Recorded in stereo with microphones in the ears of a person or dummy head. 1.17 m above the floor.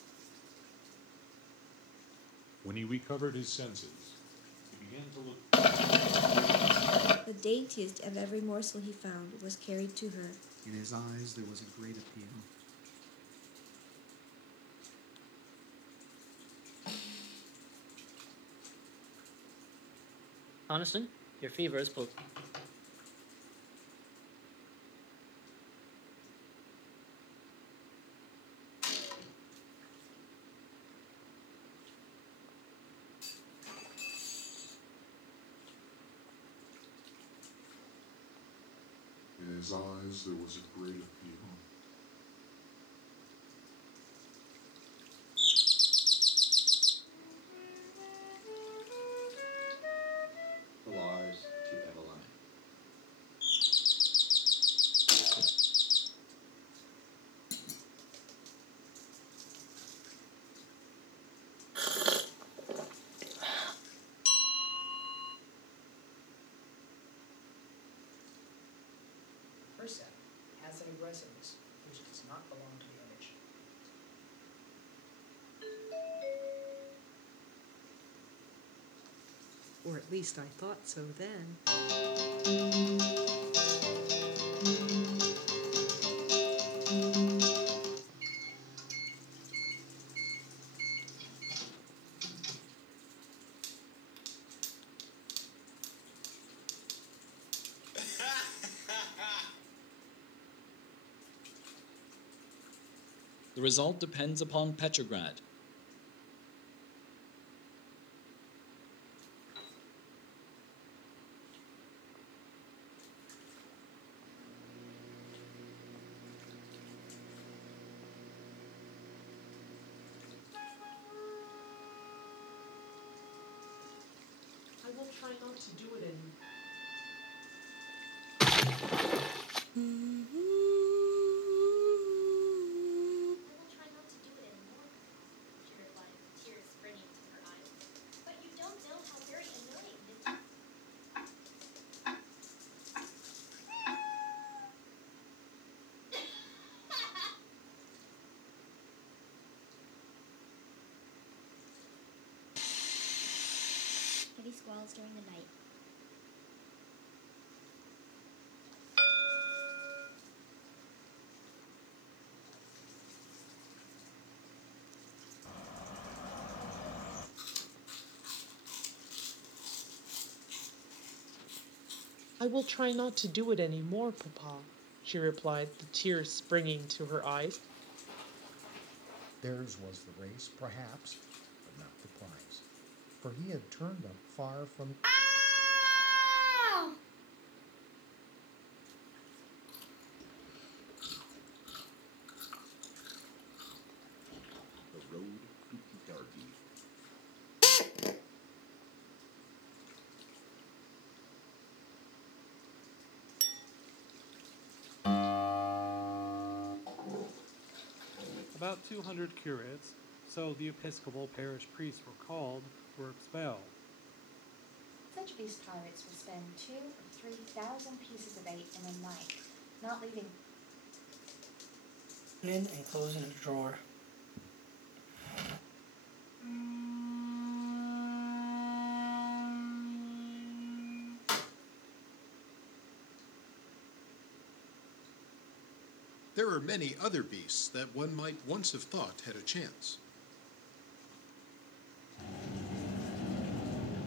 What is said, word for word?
When he recovered his senses, he began to look. The daintiest of every morsel he found was carried to her. In his eyes there was a great appeal. Honeston, your fever is potent. In his eyes there was a great appeal. Percept has an aggressiveness which does not belong to the image. Or at least I thought so then. The result depends upon Petrograd. I will try not to do it anymore. Heavy squalls during the night. I will try not to do it any more, Papa, she replied, the tears springing to her eyes. Theirs was the race, perhaps, but not the prize, for he had turned up far from... The road to Picardy. About two hundred curates, so the Episcopal parish priests were called, were expelled. Such beast pirates will spend two or three thousand pieces of eight in a night, not leaving... In and close in a drawer. There are many other beasts that one might once have thought had a chance.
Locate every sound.
2.6 s a man speaking: 15° right (ahead or behind), 0.5 m; by 5.4 s 45° left (ahead or behind), 2.5 m
5.5 s boiling: 30° left (ahead or behind), 1.1 m
7.3 s a woman speaking: 35° left (ahead or behind), 0.9 m
10.7 s a man speaking: 55° right (ahead or behind), 0.9 m
16.9 s a snare drum: 45° left (ahead or behind), 2 m
20.7 s a man speaking: 15° right (ahead or behind), 0.6 m
22.2 s knocking: 85° left, 5 m
28.8 s a gunshot: 80° left, 3.5 m
33.2 s a clunk: 40° left (ahead or behind), 5 m
39.4 s a man speaking: 85° left, 2.5 m
45.4 s a doorbell: 5° left (ahead or behind), 1.2 m
47.0 s a flute: 60° left (ahead or behind), 3.5 m
50.9 s a man speaking: 30° right (ahead or behind), 3.5 m
53.4 s a doorbell: 20° left (ahead or behind), 1.7 m
55.1 s a gunshot: 30° left (ahead or behind), 0.9 m
57.5 s a clunk: 15° left (ahead or behind), 0.5 m
61.8 s a gasp: 10° right (ahead or behind), 0.8 m
64.2 s a bell: 35° left (ahead or behind), 5.5 m
69.6 s a man speaking: 80° left, 5.5 m
75.6 s a doorbell: 15° left (ahead or behind), 4.5 m
79.8 s a woman speaking: 45° right (ahead or behind), 0.7 m
81.7 s a guitar: 60° left (ahead or behind), 3 m
88.1 s a microwave: 20° right (ahead or behind), 3.5 m
93.6 s a pop: 70° right (ahead or behind), 2.5 m
98.0 s laughter: 60° left (ahead or behind), 2.5 m
103.6 s a man speaking: 35° left (ahead or behind), 0.6 m
109.5 s a piano: 55° left (ahead or behind), 4 m
114.2 s a microwave: 50° right (ahead or behind), 1.1 m
120.5 s a flute: 70° left (ahead or behind), 2.5 m
124.8 s a woman speaking: 85° left, 4.5 m
126.4 s a trumpet: 5° right (ahead or behind), 2 m
128.4 s a splash: 5° left (ahead or behind), 0.5 m
129.8 s singing: 80° right, 0.5 m
133.5 s a woman speaking: 70° left (ahead or behind), 7.5 m
140.2 s ticking: 80° left, 3.5 m
143.7 s a cat meowing: 50° left (ahead or behind), 1.8 m
146.1 s laughter: 5° right (ahead or behind), 5.5 m
152.6 s sawing: 35° left (ahead or behind), 0.7 m
154.3 s a woman speaking: 40° right (ahead or behind), 0.9 m
159.0 s a bell: 30° right (ahead or behind), 3 m
165.4 s a bird: 40° left (ahead or behind), 1.4 m
167.4 s chewing: 65° left (ahead or behind), 3.5 m
172.4 s a woman speaking: 25° right (ahead or behind), 0.6 m
177.7 s footsteps: 45° left (ahead or behind), 4.5 m; by 179.3 s 60° left (ahead or behind), 3 m
179.4 s a man speaking: 15° right (ahead or behind), 0.8 m
185.0 s a scream: 10° right (ahead or behind), 2 m
189.7 s chewing: 70° left (ahead or behind), 7 m
194.9 s a man speaking: 25° right (ahead or behind), 1.1 m
197.6 s a drill: 30° left (ahead or behind), 1.0 m
203.4 s a clink: 80° right, 1.1 m
205.0 s a guitar: 25° left (ahead or behind), 1.4 m
206.9 s a toilet flushing: 20° left (ahead or behind), 2.5 m
208.5 s a man speaking: 10° left (ahead or behind), 0.6 m
215.1 s a woman speaking: centre (ahead or behind), 6 m
219.3 s a finger snap: 55° left (ahead or behind), 2.5 m
222.4 s a drawer: 40° right (ahead or behind), 0.7 m
226.4 s a flute: 60° left (ahead or behind), 5 m
231.3 s a pop: 70° left (ahead or behind), 3.5 m
236.4 s a man speaking: 60° left (ahead or behind), 1.0 m
242.2 s a sliding door: 55° left (ahead or behind), 3 m